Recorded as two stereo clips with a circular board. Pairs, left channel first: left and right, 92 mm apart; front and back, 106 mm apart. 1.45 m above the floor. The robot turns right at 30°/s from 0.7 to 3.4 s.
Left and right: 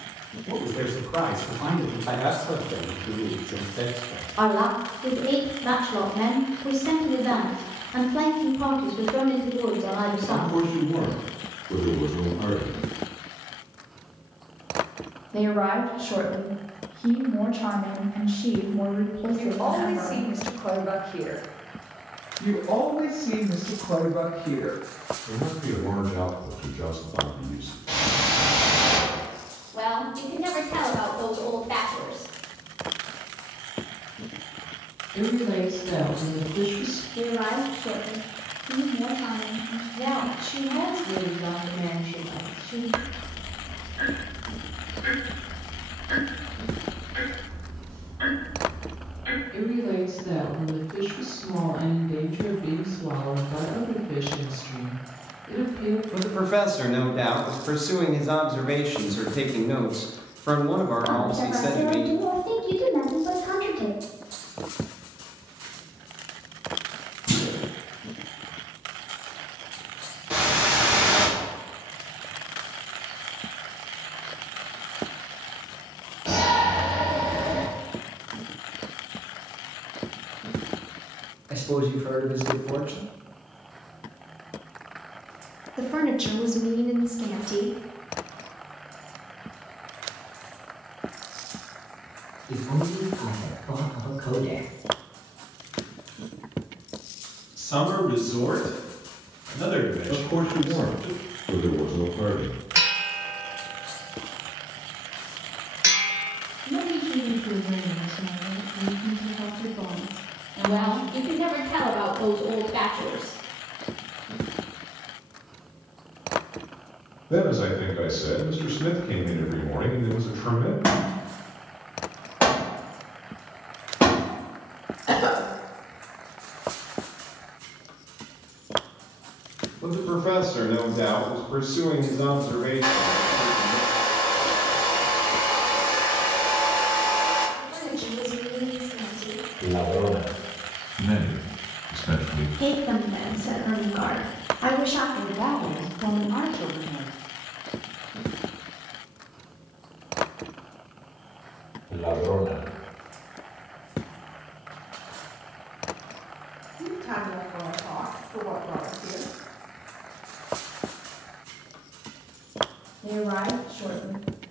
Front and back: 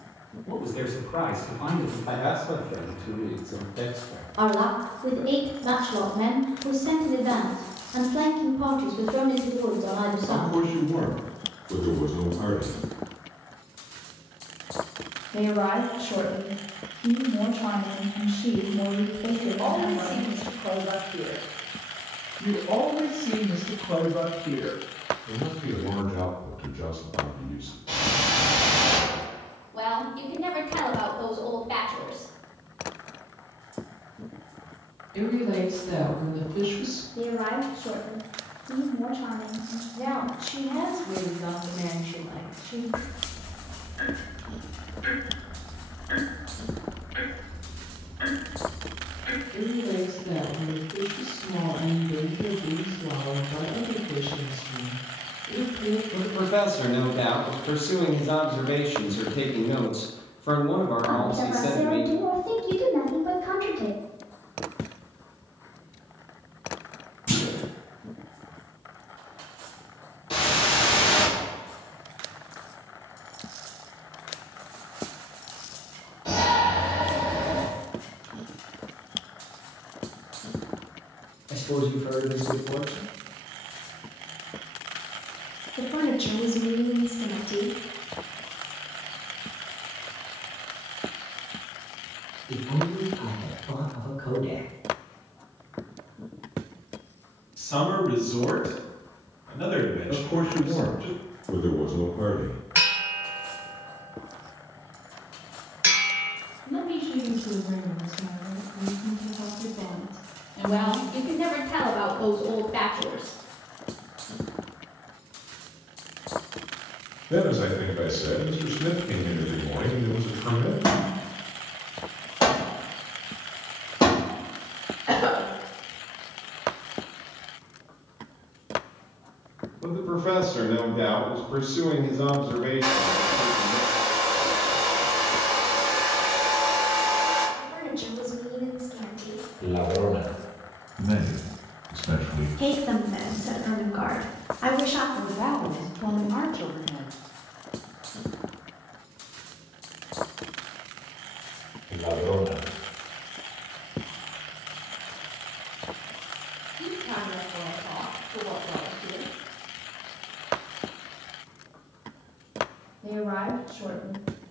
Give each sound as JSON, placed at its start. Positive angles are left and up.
{"t": 0.5, "sound": "a man speaking", "azimuth_deg": -30, "distance_m": 1.3}
{"t": 2.1, "sound": "a man speaking", "azimuth_deg": -5, "distance_m": 0.7}
{"t": 4.4, "sound": "a woman speaking", "azimuth_deg": -165, "distance_m": 0.5}
{"t": 10.3, "sound": "a man speaking", "azimuth_deg": 55, "distance_m": 0.9}
{"t": 15.3, "sound": "a woman speaking", "azimuth_deg": 10, "distance_m": 0.7}
{"t": 19.4, "sound": "a woman speaking", "azimuth_deg": 180, "distance_m": 0.6}
{"t": 22.4, "sound": "a woman speaking", "azimuth_deg": 80, "distance_m": 1.9}
{"t": 25.3, "sound": "a man speaking", "azimuth_deg": 20, "distance_m": 1.2}
{"t": 27.9, "sound": "a whoosh", "azimuth_deg": 35, "distance_m": 1.7}
{"t": 29.7, "sound": "a woman speaking", "azimuth_deg": 30, "distance_m": 1.4}
{"t": 35.1, "sound": "a woman speaking", "azimuth_deg": 40, "distance_m": 1.6}
{"t": 37.1, "sound": "a woman speaking", "azimuth_deg": 25, "distance_m": 0.9}
{"t": 40.0, "sound": "a woman speaking", "azimuth_deg": 90, "distance_m": 1.1}
{"t": 42.9, "sound": "ticking", "azimuth_deg": -50, "distance_m": 1.5}
{"t": 49.5, "sound": "a woman speaking", "azimuth_deg": 5, "distance_m": 1.2}
{"t": 56.1, "sound": "a man speaking", "azimuth_deg": 0, "distance_m": 0.5}
{"t": 61.0, "sound": "a woman speaking", "azimuth_deg": 55, "distance_m": 1.5}
{"t": 67.3, "sound": "a clunk", "azimuth_deg": 70, "distance_m": 1.9}
{"t": 70.3, "sound": "a whoosh", "azimuth_deg": -15, "distance_m": 0.8}
{"t": 76.2, "sound": "a shout", "azimuth_deg": 45, "distance_m": 1.5}
{"t": 81.5, "sound": "a man speaking", "azimuth_deg": -20, "distance_m": 0.6}
{"t": 85.8, "sound": "a woman speaking", "azimuth_deg": -5, "distance_m": 0.6}
{"t": 92.5, "sound": "a man speaking", "azimuth_deg": 45, "distance_m": 1.9}
{"t": 97.6, "sound": "a man speaking", "azimuth_deg": 75, "distance_m": 1.9}
{"t": 100.1, "sound": "a man speaking", "azimuth_deg": 45, "distance_m": 1.1}
{"t": 102.8, "sound": "a bell", "azimuth_deg": -120, "distance_m": 0.7}
{"t": 106.7, "sound": "a woman speaking", "azimuth_deg": -20, "distance_m": 0.7}
{"t": 110.7, "sound": "a woman speaking", "azimuth_deg": -75, "distance_m": 0.5}
{"t": 117.3, "sound": "a man speaking", "azimuth_deg": 95, "distance_m": 0.9}
{"t": 120.8, "sound": "a thud", "azimuth_deg": 25, "distance_m": 1.1}
{"t": 125.1, "sound": "a cough", "azimuth_deg": 105, "distance_m": 0.9}
{"t": 129.8, "sound": "a man speaking", "azimuth_deg": 50, "distance_m": 1.6}
{"t": 132.8, "sound": "a hair dryer", "azimuth_deg": 90, "distance_m": 0.9}
{"t": 137.6, "sound": "a woman speaking", "azimuth_deg": 35, "distance_m": 1.8}
{"t": 139.6, "sound": "a man speaking", "azimuth_deg": -20, "distance_m": 0.8}
{"t": 141.0, "sound": "a man speaking", "azimuth_deg": -175, "distance_m": 0.8}
{"t": 142.6, "sound": "a woman speaking", "azimuth_deg": 80, "distance_m": 0.8}
{"t": 145.2, "sound": "a woman speaking", "azimuth_deg": 55, "distance_m": 0.6}
{"t": 151.9, "sound": "a man speaking", "azimuth_deg": 35, "distance_m": 1.6}
{"t": 156.8, "sound": "a woman speaking", "azimuth_deg": -160, "distance_m": 0.6}
{"t": 163.0, "sound": "a woman speaking", "azimuth_deg": 105, "distance_m": 0.8}